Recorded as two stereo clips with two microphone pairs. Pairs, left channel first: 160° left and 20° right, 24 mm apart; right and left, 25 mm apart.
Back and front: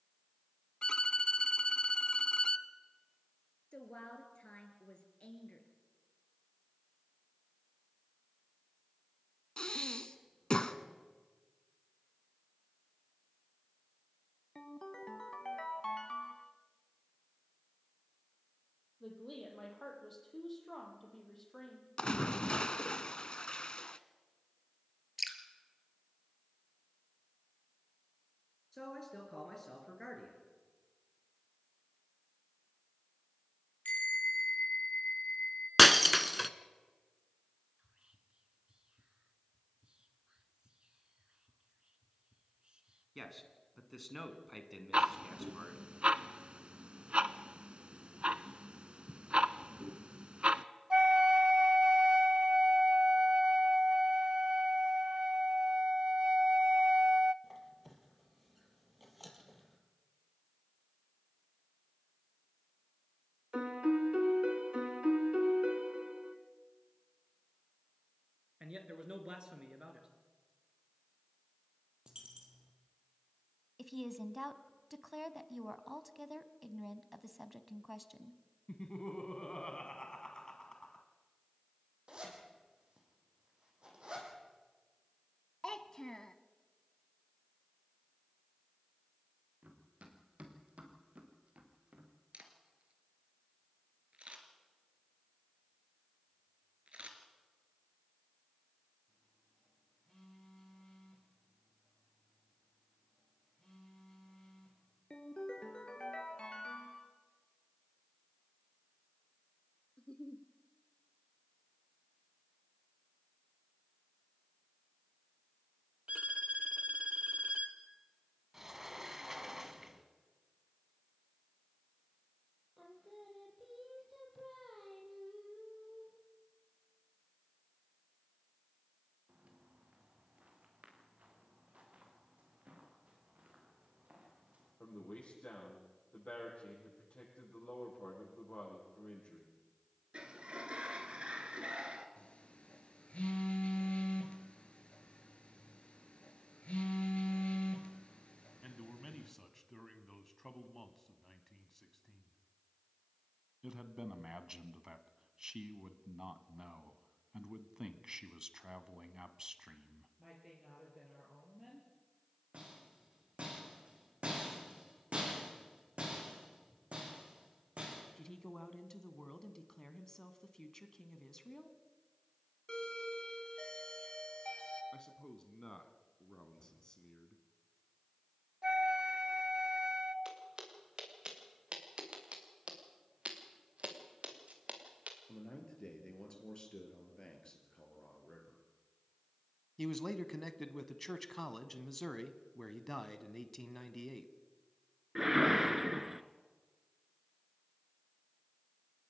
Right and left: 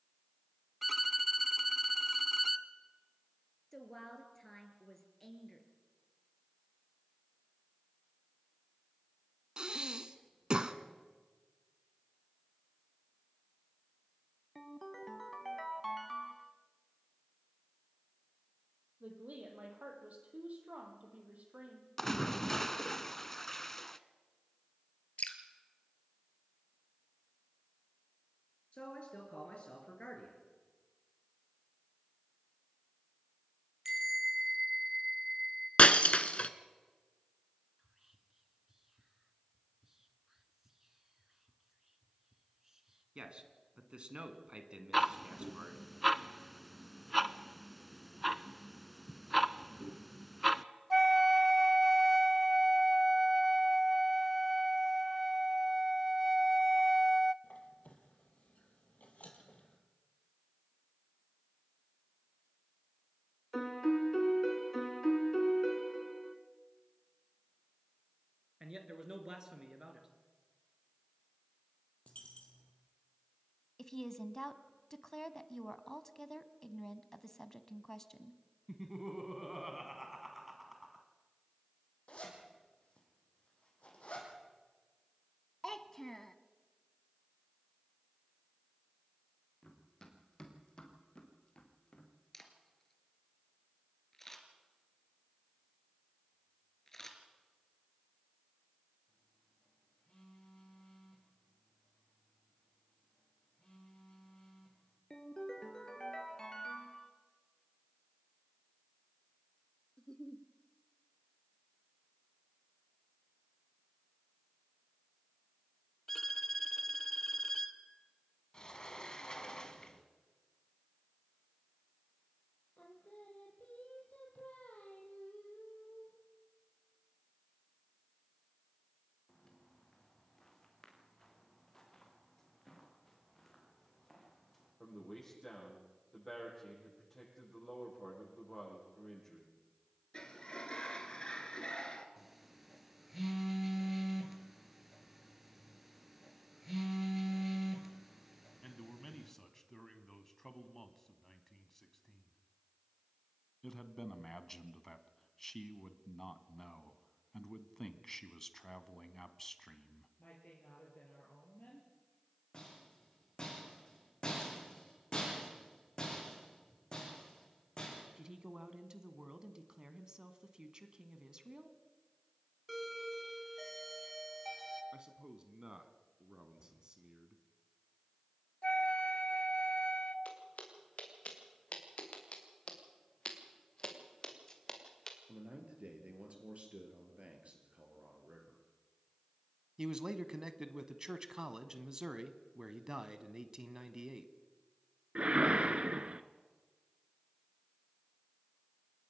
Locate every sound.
0.8 s a violin: 165° left, 0.8 m
3.7 s a woman speaking: 170° right, 3 m
9.6 s breathing: 125° left, 1.1 m
14.6 s a ringtone: 175° right, 1.2 m
19.0 s a woman speaking: 85° left, 5.5 m
22.0 s a splash: 165° right, 0.8 m
25.2 s dripping: 100° right, 2 m
28.7 s a man speaking: 120° right, 3.5 m
33.9 s a bell: 165° left, 4 m
35.8 s breaking glass: 105° right, 1.0 m
37.8 s whispering: 20° left, 2 m
43.1 s a man speaking: 75° left, 2 m
44.9 s ticking: straight ahead, 0.6 m
50.9 s a flute: 5° left, 0.5 m
57.4 s a squeak: 105° right, 3 m
63.5 s a piano: 10° right, 1.6 m
68.6 s a man speaking: 30° left, 3 m
72.1 s a dropped coin: 65° right, 3 m
73.8 s a woman speaking: 85° right, 1.0 m
78.7 s laughter: 165° left, 1.5 m
82.1 s a zipper: 60° right, 5.5 m
85.6 s a child speaking: 155° right, 0.8 m
89.6 s running footsteps: 30° right, 5 m; by 92.1 s 45° right, 4.5 m
92.3 s a camera shutter: 20° right, 3 m
99.1 s a phone buzzing: 125° right, 6.5 m
105.1 s a ringtone: 155° right, 3 m
110.0 s a giggle: 150° right, 1.6 m
116.1 s a violin: 20° right, 1.4 m
118.5 s a sliding door: 65° right, 1.8 m
122.8 s singing: 105° right, 2.5 m
129.3 s footsteps: 35° right, 4.5 m; by 134.7 s 15° right, 10 m
134.8 s a man speaking: 165° right, 9 m
140.1 s a sliding door: 45° right, 2 m
142.2 s a phone buzzing: 170° left, 2.5 m
148.6 s a man speaking: 140° right, 1.4 m
153.6 s a man speaking: 25° right, 1.2 m
160.2 s a woman speaking: 90° right, 5 m
162.5 s a rattle: 40° right, 9 m
168.2 s a woman speaking: 110° left, 1.8 m
172.7 s a doorbell: straight behind, 2.5 m
174.9 s a man speaking: 120° left, 1.3 m
176.5 s an explosion: 75° right, 7 m
178.6 s a flute: 65° right, 1.1 m
180.2 s footsteps: 70° right, 5.5 m; by 185.2 s 25° right, 4 m
185.3 s a man speaking: 110° left, 4.5 m
189.8 s a man speaking: 95° left, 1.1 m
195.2 s a whoosh: 60° left, 0.9 m